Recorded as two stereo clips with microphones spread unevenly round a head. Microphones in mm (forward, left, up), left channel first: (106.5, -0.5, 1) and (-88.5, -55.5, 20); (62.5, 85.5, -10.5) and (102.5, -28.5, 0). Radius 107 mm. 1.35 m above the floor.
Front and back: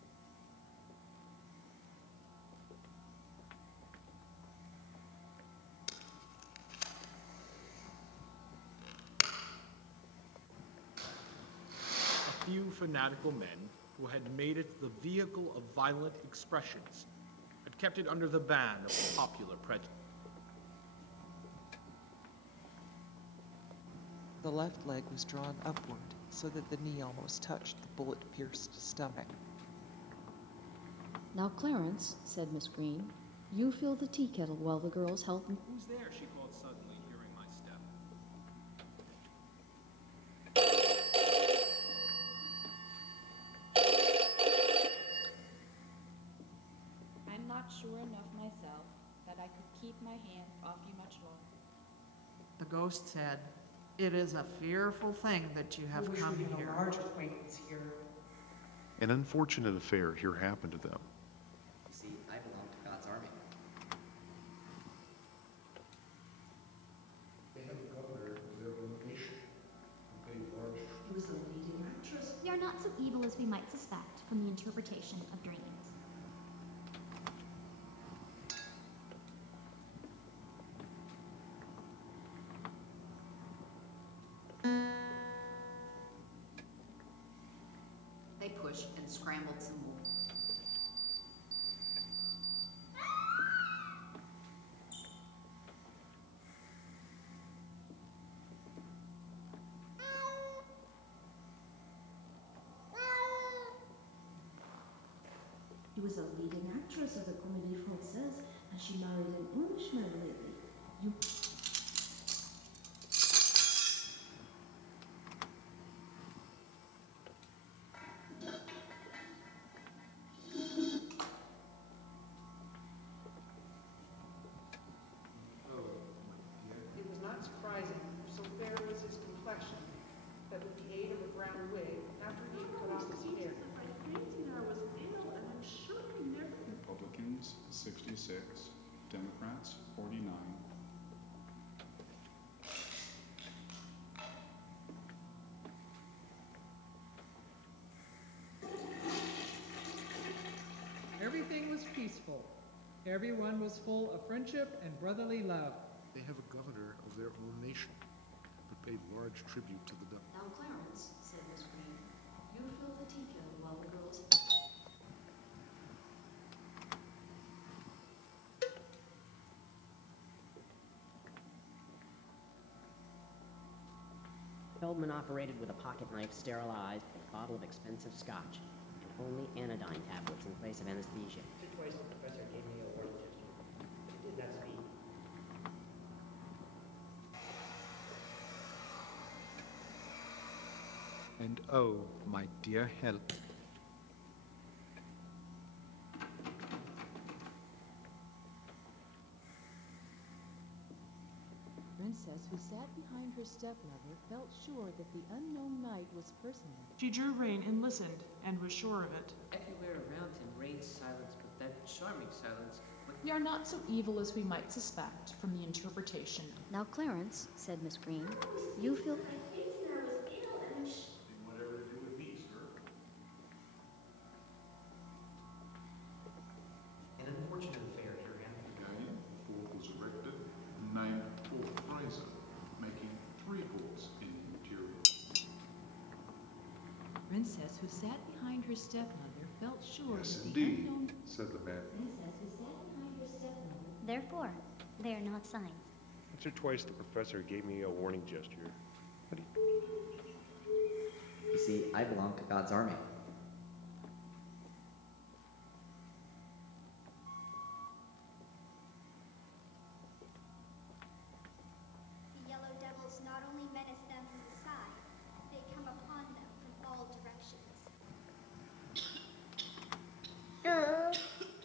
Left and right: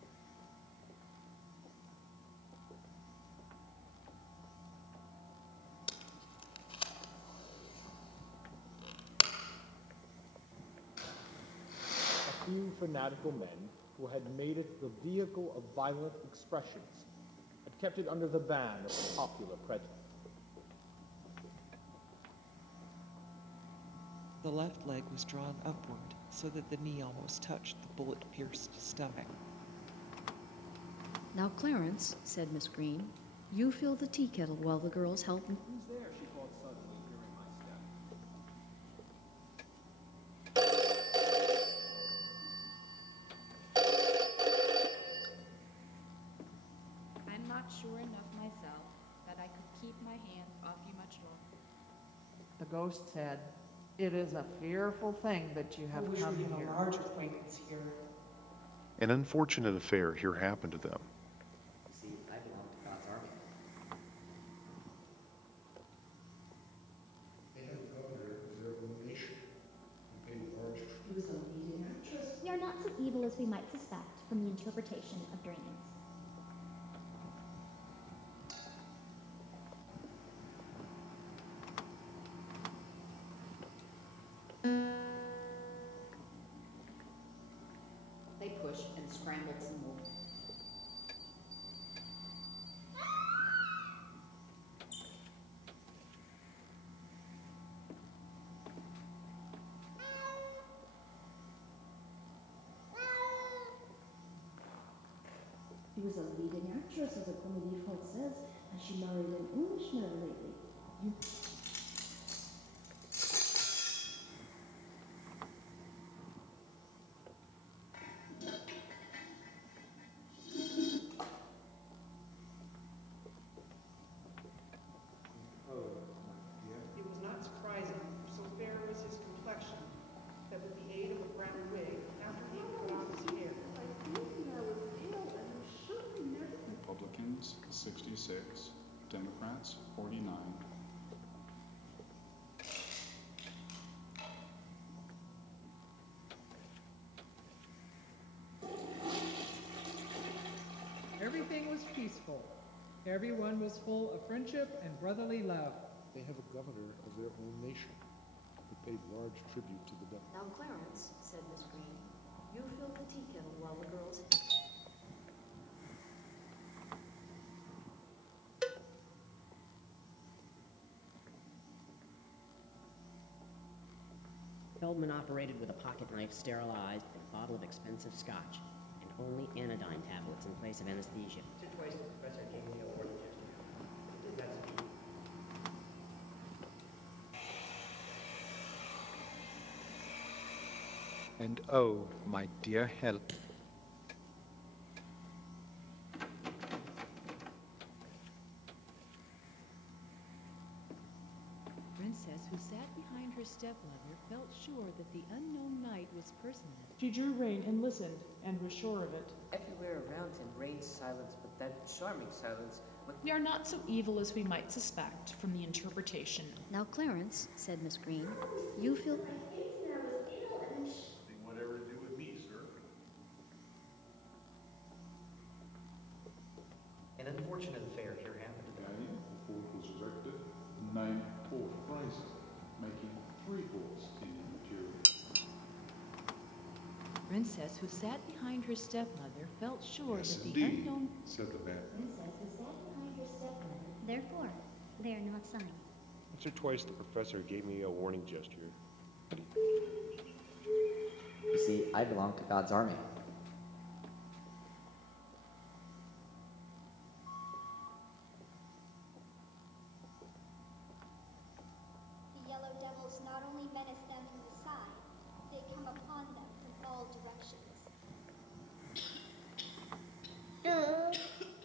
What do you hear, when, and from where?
5.9 s tape being pulled: 65° left, 2 m
11.0 s crumpling: 145° left, 6 m
12.3 s a man speaking: 145° right, 0.7 m
18.9 s breathing: 125° right, 0.9 m
24.4 s a woman speaking: 50° right, 0.8 m
31.3 s a woman speaking: 125° left, 0.7 m
35.7 s a man speaking: 145° right, 1.9 m
40.5 s a phone ringing: 115° right, 0.8 m
47.3 s a woman speaking: 130° left, 1.3 m
52.6 s a woman speaking: 155° right, 0.8 m
55.9 s a woman speaking: 30° right, 7.5 m
59.0 s a man speaking: 15° left, 0.6 m
61.9 s a man speaking: 125° right, 3.5 m
67.5 s a man speaking: 110° left, 9 m
71.0 s a woman speaking: 170° left, 9 m
72.4 s a woman speaking: 160° right, 1.2 m
78.5 s a clink: 140° right, 2 m
84.6 s a guitar: 155° left, 1.0 m
88.4 s a woman speaking: 175° left, 3 m
90.0 s an alarm clock: 140° right, 2.0 m
92.9 s a baby crying: 20° right, 5.5 m
94.9 s a squeak: 90° left, 9.5 m
100.0 s a cat meowing: 105° right, 1.5 m
104.3 s footsteps: 140° left, 6 m
106.0 s a woman speaking: 135° right, 2 m
111.2 s cutlery clinking: 170° right, 2 m
117.9 s dishes clattering: 105° left, 1.9 m
121.1 s a splash: 175° right, 2 m
125.3 s a man speaking: 170° right, 3 m
127.0 s a woman speaking: 50° right, 6 m
132.5 s a woman speaking: 150° right, 4 m
136.7 s a man speaking: 70° left, 2.5 m
142.6 s crushing: 110° left, 9 m
148.6 s a toilet flushing: 20° right, 6.5 m
151.2 s a woman speaking: 145° left, 0.8 m
156.1 s a man speaking: 170° left, 0.9 m
160.3 s a woman speaking: 40° left, 5 m
164.3 s a doorbell: 100° right, 0.8 m
168.6 s a cowbell: 15° left, 0.7 m
174.8 s a man speaking: 105° left, 0.9 m
181.5 s a man speaking: 140° left, 4.5 m
187.3 s a hair dryer: 90° left, 1.7 m
191.4 s a man speaking: 25° left, 0.6 m
193.3 s a dropped coin: 110° right, 1.9 m
196.1 s a rattle: 15° left, 1.9 m
202.0 s a woman speaking: 120° left, 0.9 m
207.0 s a woman speaking: 175° left, 1.4 m
209.5 s a man speaking: 45° left, 3 m
213.2 s a woman speaking: 90° left, 1.6 m
216.7 s a woman speaking: 105° left, 0.6 m
218.2 s a woman speaking: 155° left, 8 m
221.1 s a man speaking: 30° left, 8.5 m
227.2 s a man speaking: 30° left, 6.5 m
228.7 s a man speaking: 175° left, 3 m
235.1 s dishes clattering: 20° right, 0.5 m
237.3 s a woman speaking: 25° left, 2 m
240.1 s a man speaking: 100° left, 3 m
241.9 s a woman speaking: straight ahead, 6.5 m
244.0 s a woman speaking: 75° right, 1.7 m
246.3 s a man speaking: 35° right, 0.9 m
249.6 s a bird: 25° left, 3 m
251.5 s a man speaking: 60° left, 1.5 m
257.2 s a flute: 170° left, 0.9 m
262.3 s a woman speaking: 20° right, 3.5 m
268.9 s a cough: 150° left, 3 m
270.6 s a child speaking: 70° right, 0.7 m